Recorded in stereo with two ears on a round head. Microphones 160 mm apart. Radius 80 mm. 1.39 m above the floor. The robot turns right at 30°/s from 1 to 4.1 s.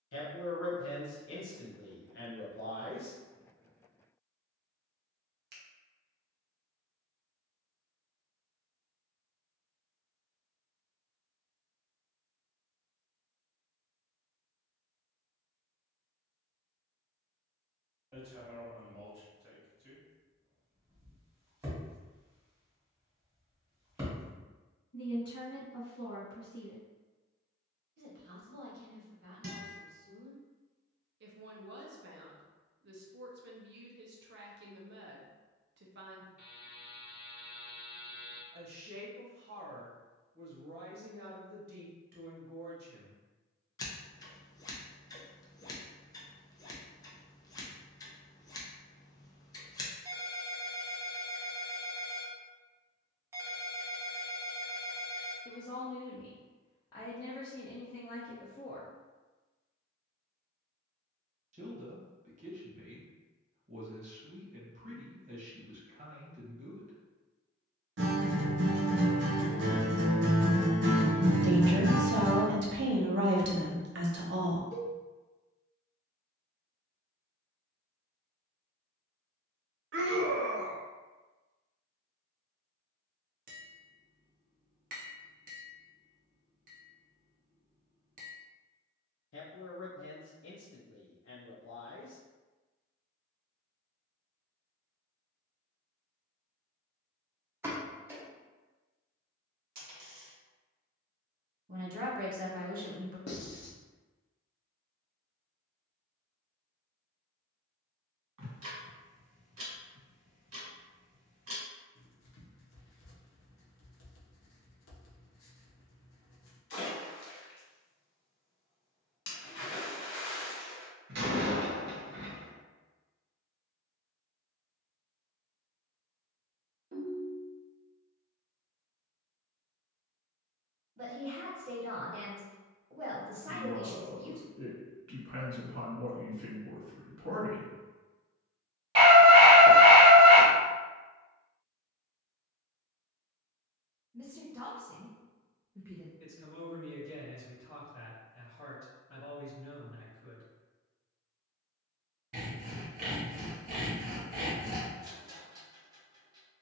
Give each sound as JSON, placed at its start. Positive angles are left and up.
{"t": 0.1, "sound": "a man speaking", "azimuth_deg": 85, "distance_m": 1.2}
{"t": 5.5, "sound": "a finger snap", "side_deg": -60, "distance_m": 0.9}
{"t": 18.1, "sound": "hammering", "side_deg": -20, "distance_m": 1.5}
{"t": 24.9, "sound": "a woman speaking", "side_deg": 70, "distance_m": 1.5}
{"t": 28.0, "sound": "a woman speaking", "side_deg": -55, "distance_m": 1.0}
{"t": 29.4, "sound": "a guitar", "side_deg": -50, "distance_m": 1.7}
{"t": 31.2, "sound": "a woman speaking", "side_deg": -60, "distance_m": 0.7}
{"t": 36.4, "sound": "a buzzer", "side_deg": -10, "distance_m": 1.5}
{"t": 38.5, "sound": "a woman speaking", "side_deg": -55, "distance_m": 1.0}
{"t": 43.8, "sound": "scissors", "side_deg": 20, "distance_m": 0.5}
{"t": 50.0, "sound": "a ringtone", "side_deg": -15, "distance_m": 0.7}
{"t": 55.5, "sound": "a woman speaking", "side_deg": 25, "distance_m": 0.6}
{"t": 61.5, "sound": "a man speaking", "side_deg": -40, "distance_m": 1.0}
{"t": 68.0, "sound": "a guitar", "side_deg": -65, "distance_m": 0.6}
{"t": 71.4, "sound": "a woman speaking", "side_deg": -65, "distance_m": 0.7}
{"t": 74.7, "sound": "a cowbell", "side_deg": 20, "distance_m": 1.3}
{"t": 79.9, "sound": "a scream", "side_deg": -65, "distance_m": 0.7}
{"t": 83.5, "sound": "tapping", "side_deg": -50, "distance_m": 0.7}
{"t": 89.3, "sound": "a man speaking", "side_deg": 70, "distance_m": 0.5}
{"t": 97.6, "sound": "a pop", "side_deg": -10, "distance_m": 0.7}
{"t": 99.8, "sound": "a dropped coin", "side_deg": -50, "distance_m": 1.3}
{"t": 101.7, "sound": "a woman speaking", "side_deg": -50, "distance_m": 0.7}
{"t": 103.3, "sound": "writing", "side_deg": 65, "distance_m": 0.8}
{"t": 108.4, "sound": "ticking", "side_deg": -75, "distance_m": 1.4}
{"t": 112.0, "sound": "writing", "side_deg": 85, "distance_m": 0.8}
{"t": 116.7, "sound": "a splash", "side_deg": 70, "distance_m": 1.4}
{"t": 121.1, "sound": "a door slam", "side_deg": -70, "distance_m": 1.1}
{"t": 126.9, "sound": "a ringtone", "side_deg": -45, "distance_m": 0.9}
{"t": 131.0, "sound": "a woman speaking", "side_deg": -30, "distance_m": 1.2}
{"t": 133.5, "sound": "a man speaking", "side_deg": -80, "distance_m": 1.3}
{"t": 138.9, "sound": "a scream", "side_deg": -30, "distance_m": 1.2}
{"t": 144.1, "sound": "a woman speaking", "side_deg": -10, "distance_m": 0.6}
{"t": 146.2, "sound": "a man speaking", "side_deg": 40, "distance_m": 1.2}
{"t": 152.3, "sound": "sawing", "side_deg": -45, "distance_m": 1.6}
{"t": 155.0, "sound": "a rattle", "side_deg": -20, "distance_m": 0.6}